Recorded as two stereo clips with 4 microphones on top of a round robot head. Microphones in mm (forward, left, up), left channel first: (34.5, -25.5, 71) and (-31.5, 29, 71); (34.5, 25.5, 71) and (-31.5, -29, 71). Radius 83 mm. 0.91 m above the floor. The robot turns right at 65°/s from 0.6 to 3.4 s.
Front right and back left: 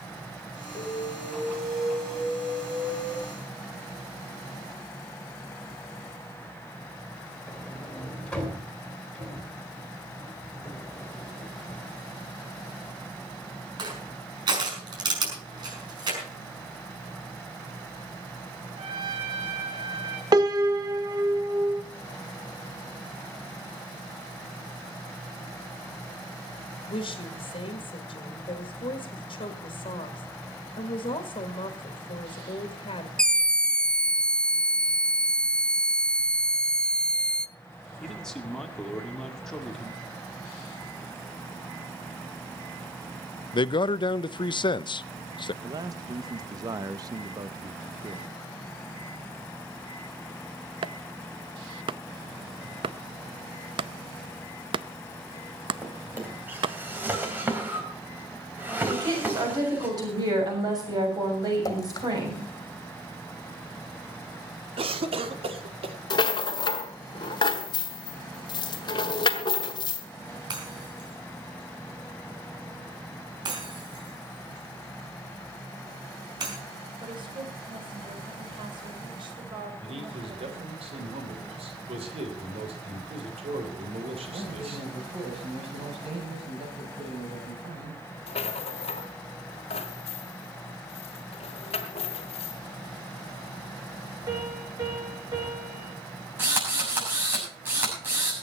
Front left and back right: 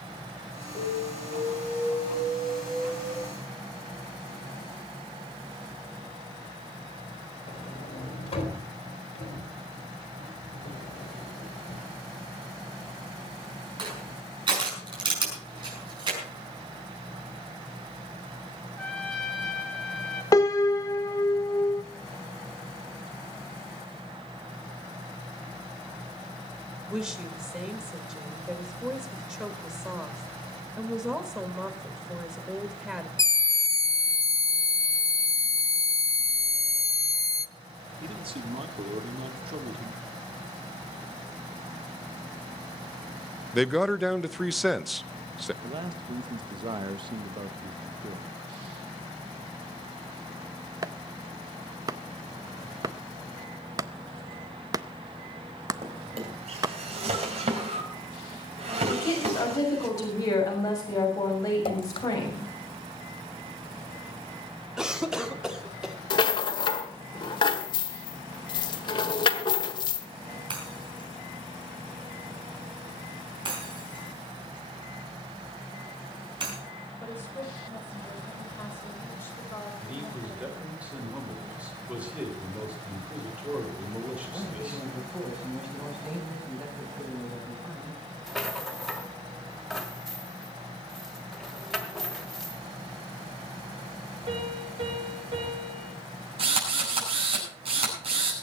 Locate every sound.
0.8 s an alarm: 20° left, 4.5 m; by 3.2 s 175° left, 4.5 m
7.5 s a sliding door: 40° left, 3.5 m
13.8 s crushing: 175° right, 5.5 m
18.8 s a trumpet: 120° left, 3 m
20.3 s a piano: 95° left, 0.7 m
26.9 s a woman speaking: 65° right, 2 m
33.2 s a scream: 35° left, 0.7 m
38.0 s a man speaking: 125° right, 2.5 m
43.5 s a man speaking: 50° right, 0.6 m
45.6 s a man speaking: 175° right, 0.7 m
50.8 s chopping: 170° left, 0.6 m
55.8 s a drawer: 150° right, 3 m
58.9 s a woman speaking: 95° left, 7 m
61.6 s dripping: 15° left, 2 m
64.8 s a cough: 135° left, 2.5 m
66.1 s a rattle: straight ahead, 1.2 m
70.5 s breaking glass: straight behind, 3.5 m
77.0 s a woman speaking: 105° left, 4 m
79.8 s a man speaking: 145° left, 3.5 m
84.3 s a man speaking: 140° left, 6 m
88.3 s a rattle: 50° right, 1.5 m
94.3 s a piano: 165° right, 6 m
96.4 s a drill: 150° right, 7 m